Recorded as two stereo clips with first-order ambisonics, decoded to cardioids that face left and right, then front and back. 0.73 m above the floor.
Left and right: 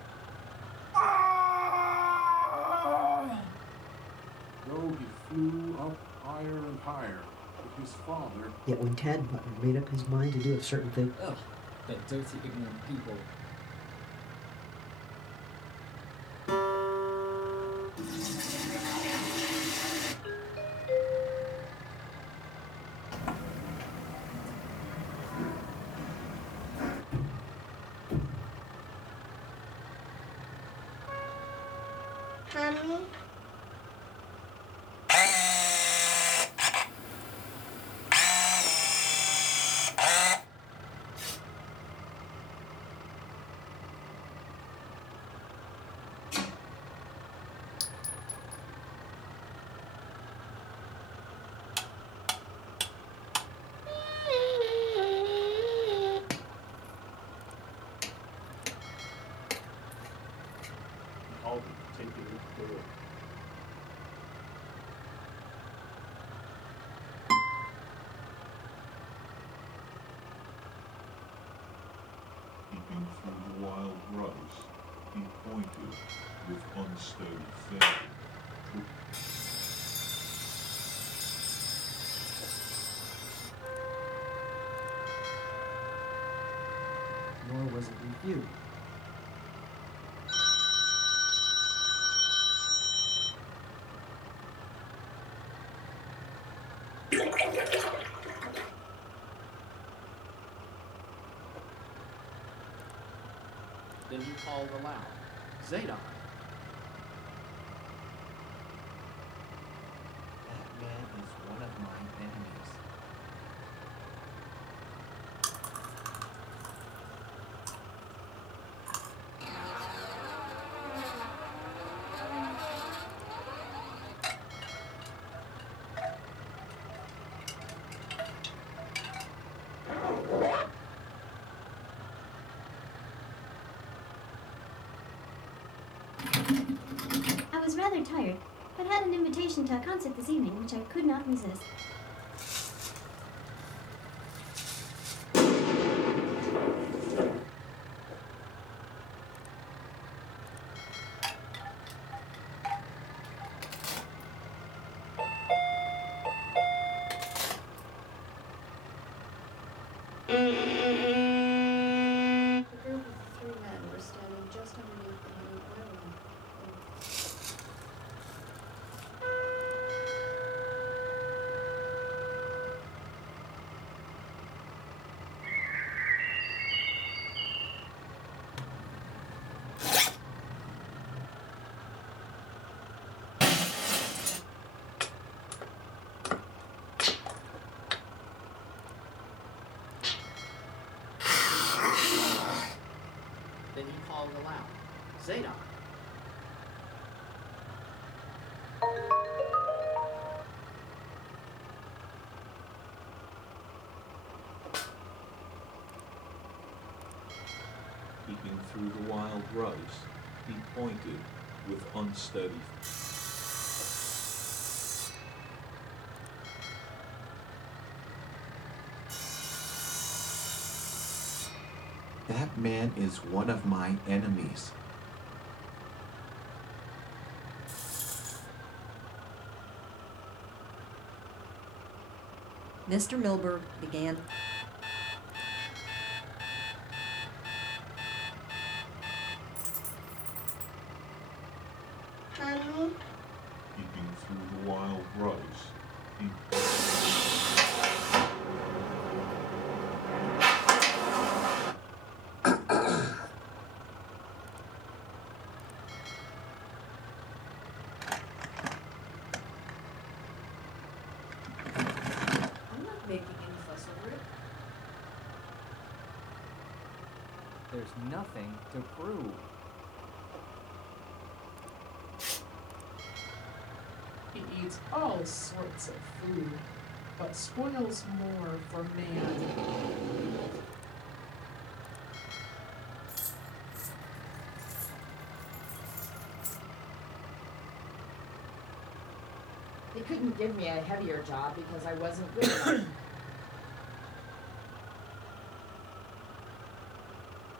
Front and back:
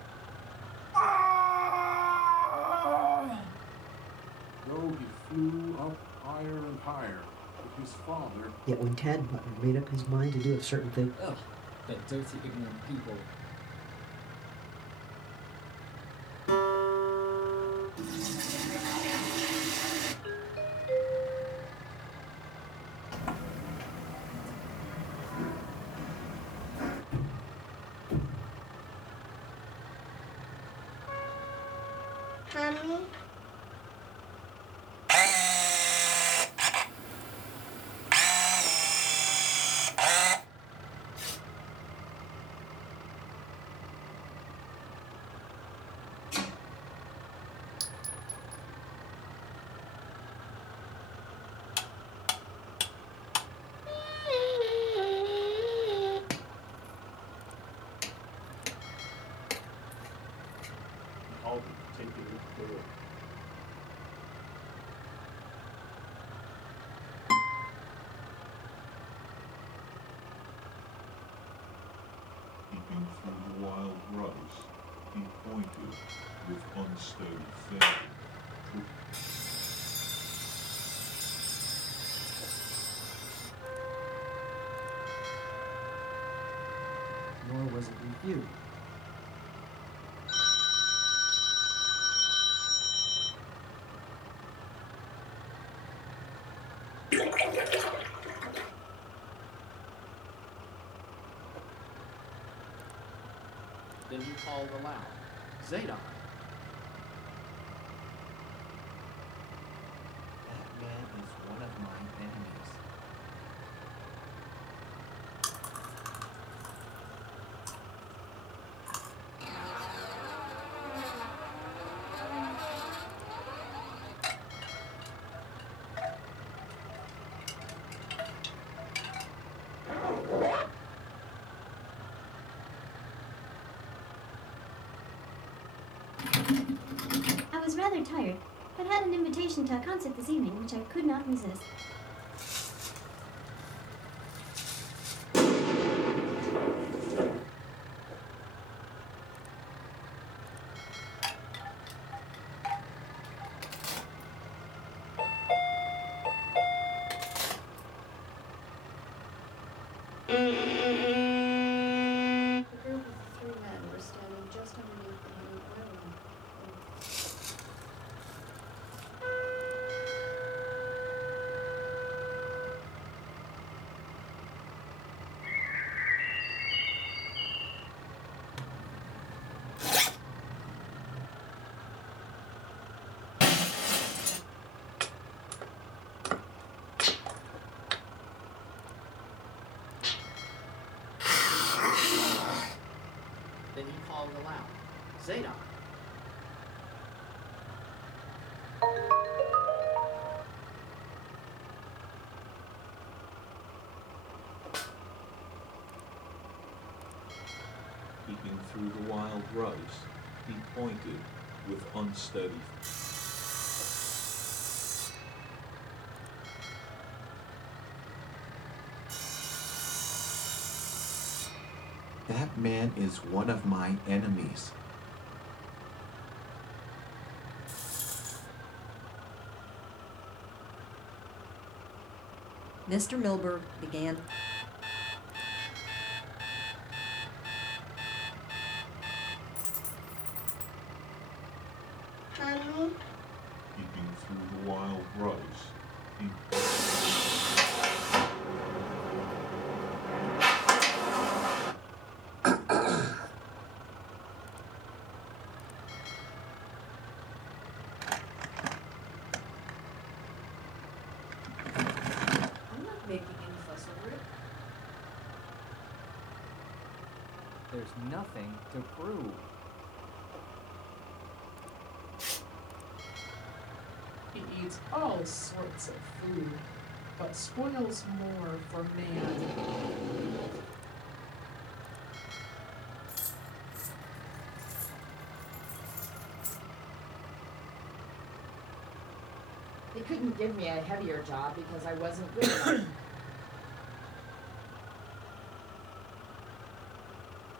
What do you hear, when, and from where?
0.9 s a scream: 90° right, 0.6 m; by 3.5 s 130° left, 1.5 m
4.7 s a man speaking: straight ahead, 1.3 m
8.7 s a man speaking: 160° left, 0.7 m
11.2 s a man speaking: 35° left, 1.4 m
16.5 s a guitar: 25° left, 3 m
18.0 s a toilet flushing: 155° left, 0.9 m
20.2 s a doorbell: 35° left, 3.5 m
23.1 s a sliding door: 50° left, 1.6 m
27.1 s a thud: 30° left, 3 m
31.1 s a trumpet: 15° right, 1.7 m
32.5 s a child speaking: 30° right, 0.6 m
35.1 s a camera shutter: 130° left, 0.5 m
41.2 s tearing paper: 25° left, 2.5 m
46.3 s chopping: 45° left, 1.9 m
47.8 s a clink: 110° left, 1.1 m
51.8 s cutlery clinking: 10° right, 0.5 m
53.9 s singing: 80° right, 0.7 m
56.3 s chopping: 35° left, 0.6 m
61.3 s a man speaking: 35° left, 2.5 m
67.3 s a guitar: 40° right, 1.0 m
72.7 s a man speaking: 5° left, 2.5 m
77.8 s a clap: 45° left, 2.5 m
79.1 s a bell: 60° left, 2 m
83.6 s a flute: 65° left, 1.5 m
87.4 s a man speaking: straight behind, 0.8 m
90.3 s a phone ringing: 25° left, 2.5 m
97.1 s a splash: 15° left, 1.9 m
104.1 s a man speaking: 50° right, 0.8 m
110.5 s a man speaking: straight ahead, 2.5 m
115.4 s chewing: 75° right, 1.2 m
119.4 s a zipper: 30° left, 2.5 m
124.2 s a chime: 25° left, 3 m
129.9 s a zipper: 55° left, 1.2 m
136.2 s typing on a keyboard: straight ahead, 2.5 m
137.5 s a woman speaking: 105° left, 1.3 m
142.2 s footsteps: 65° left, 2 m; by 145.2 s 15° right, 1.3 m
145.3 s an explosion: 75° left, 1.2 m
151.2 s a chime: 10° right, 1.0 m
153.6 s a crack: 50° left, 2 m
155.2 s a chime: 5° left, 2.5 m
157.1 s a crack: 40° left, 2.5 m
160.3 s a violin: 40° left, 0.6 m
162.7 s a woman speaking: 10° left, 2.5 m
166.8 s footsteps: 50° right, 1.0 m; by 169.1 s 120° left, 1.0 m
169.2 s a trumpet: 70° left, 1.9 m
175.4 s a bird: 35° right, 0.9 m
178.6 s a zipper: 55° left, 0.7 m
183.4 s breaking glass: straight ahead, 1.9 m
185.0 s chopping: 140° left, 0.9 m
187.0 s dishes clattering: 25° left, 1.5 m
191.2 s a hiss: 40° left, 0.7 m
193.8 s a man speaking: 65° left, 1.8 m
198.8 s a ringtone: 165° left, 0.6 m
204.7 s a snare drum: 65° left, 0.6 m
208.3 s a man speaking: 20° left, 1.4 m
212.8 s sawing: 140° right, 0.6 m
219.1 s sawing: 175° right, 0.8 m
222.3 s a man speaking: 15° left, 1.2 m
227.7 s a rattle: 10° left, 3.5 m
232.9 s a woman speaking: 60° right, 0.6 m
234.3 s an alarm clock: 40° left, 3 m
239.6 s a dropped coin: 10° right, 1.8 m
242.3 s a child speaking: 20° left, 1.0 m
243.8 s a man speaking: 60° left, 2 m
246.5 s a sliding door: 90° right, 0.8 m
252.4 s throat clearing: 135° left, 1.1 m
258.0 s crumpling: 170° right, 0.6 m
262.7 s a woman speaking: 110° left, 1.1 m
267.7 s a man speaking: 35° left, 0.5 m
272.2 s tearing paper: 40° left, 1.2 m
274.3 s a woman speaking: 50° left, 2.5 m
279.0 s tape being pulled: 75° right, 0.9 m
283.1 s keys jangling: 20° left, 3 m
286.4 s a dropped coin: 40° left, 3.5 m
289.9 s a woman speaking: 115° left, 0.9 m
292.4 s a cough: 165° right, 0.8 m